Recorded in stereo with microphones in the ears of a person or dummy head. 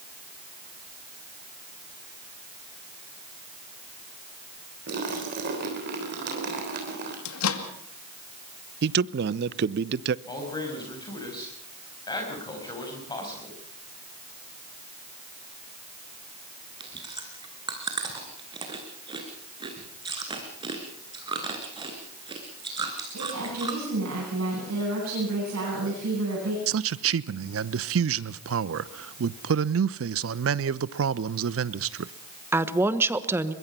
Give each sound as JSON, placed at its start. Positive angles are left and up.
{"t": 4.9, "sound": "a splash", "side_deg": -55, "distance_m": 3.5}
{"t": 7.2, "sound": "a microwave", "side_deg": 75, "distance_m": 2.0}
{"t": 8.8, "sound": "a man speaking", "side_deg": -50, "distance_m": 0.6}
{"t": 10.2, "sound": "a man speaking", "side_deg": 20, "distance_m": 5.5}
{"t": 16.8, "sound": "chewing", "side_deg": -25, "distance_m": 2.5}
{"t": 23.1, "sound": "a woman speaking", "side_deg": -90, "distance_m": 9.0}
{"t": 26.7, "sound": "a man speaking", "side_deg": -60, "distance_m": 0.7}
{"t": 32.5, "sound": "a woman speaking", "side_deg": -10, "distance_m": 1.1}